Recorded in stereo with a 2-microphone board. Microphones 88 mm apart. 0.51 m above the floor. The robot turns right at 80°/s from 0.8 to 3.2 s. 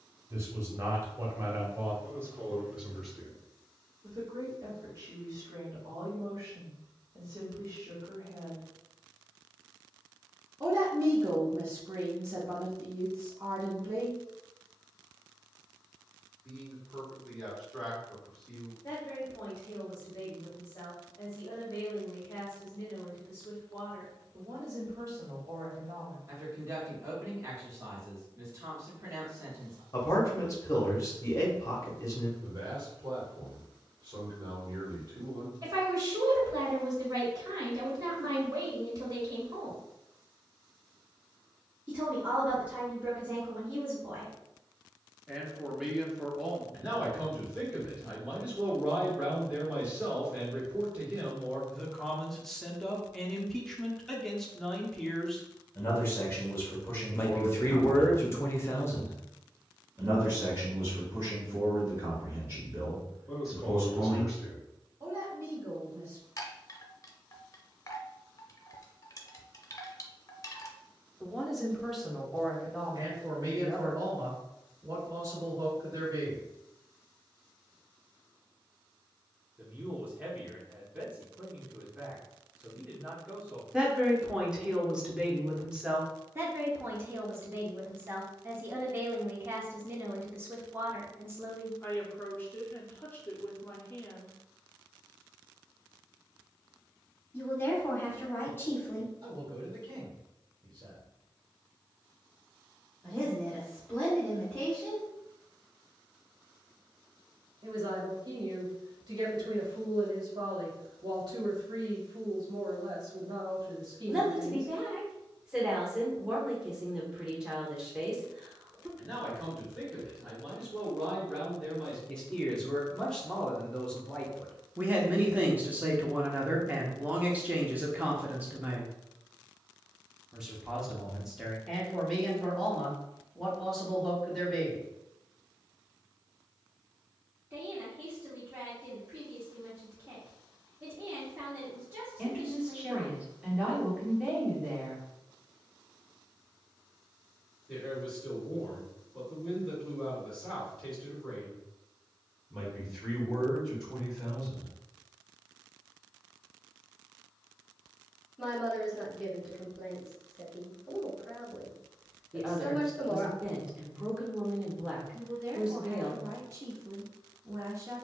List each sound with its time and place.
0.3 s a man speaking: 125° right, 0.9 m; by 1.9 s 35° right, 0.9 m
2.0 s a man speaking: 80° right, 1.0 m; by 3.4 s 10° left, 1.0 m
4.0 s a woman speaking: 45° right (ahead or behind), 1.6 m
10.6 s a woman speaking: 30° right (ahead or behind), 0.8 m
16.4 s a man speaking: centre (ahead or behind), 1.3 m
18.8 s a woman speaking: 40° left (ahead or behind), 1.2 m
24.3 s a woman speaking: 40° right (ahead or behind), 1.8 m
26.3 s a woman speaking: 35° right (ahead or behind), 1.2 m
29.9 s a man speaking: 35° left (ahead or behind), 1.0 m
32.4 s a man speaking: 55° right (ahead or behind), 1.4 m
35.6 s a woman speaking: 45° right (ahead or behind), 1.8 m
41.9 s a woman speaking: 20° right (ahead or behind), 0.9 m
45.3 s a man speaking: 5° right (ahead or behind), 0.7 m
46.7 s a man speaking: 20° right (ahead or behind), 1.4 m
51.7 s a man speaking: 5° left (ahead or behind), 0.7 m
55.8 s a man speaking: 25° left (ahead or behind), 1.8 m
57.1 s a man speaking: 30° left (ahead or behind), 0.8 m
60.0 s a man speaking: 35° right (ahead or behind), 1.3 m
63.3 s a man speaking: centre (ahead or behind), 1.4 m
65.0 s a woman speaking: 30° right (ahead or behind), 1.6 m
66.4 s a chime: 40° left (ahead or behind), 0.5 m
71.2 s a woman speaking: centre (ahead or behind), 0.9 m
72.9 s a man speaking: 50° right (ahead or behind), 2.0 m
79.6 s a man speaking: 20° right (ahead or behind), 1.0 m
83.7 s a woman speaking: 10° right (ahead or behind), 0.9 m
86.3 s a woman speaking: 25° right (ahead or behind), 0.7 m
91.8 s a woman speaking: 20° left (ahead or behind), 0.8 m
97.3 s a woman speaking: 25° left (ahead or behind), 1.0 m
99.2 s a man speaking: 55° right (ahead or behind), 1.3 m
103.0 s a woman speaking: 15° left (ahead or behind), 1.0 m
107.6 s a woman speaking: 55° right (ahead or behind), 1.6 m
114.1 s a woman speaking: 10° right (ahead or behind), 1.2 m
119.0 s a man speaking: 5° right (ahead or behind), 1.5 m
122.1 s a man speaking: 10° left (ahead or behind), 0.9 m
124.8 s a man speaking: 20° right (ahead or behind), 0.7 m
130.3 s a man speaking: 5° right (ahead or behind), 0.8 m
131.7 s a man speaking: 5° left (ahead or behind), 1.2 m
137.5 s a woman speaking: 30° right (ahead or behind), 0.9 m
142.2 s a woman speaking: 15° right (ahead or behind), 1.5 m
147.7 s a man speaking: 10° left (ahead or behind), 1.9 m
152.5 s a man speaking: 5° left (ahead or behind), 1.2 m
158.4 s a woman speaking: 5° right (ahead or behind), 1.2 m
162.3 s a woman speaking: 10° right (ahead or behind), 1.1 m
165.1 s a woman speaking: 35° right (ahead or behind), 0.8 m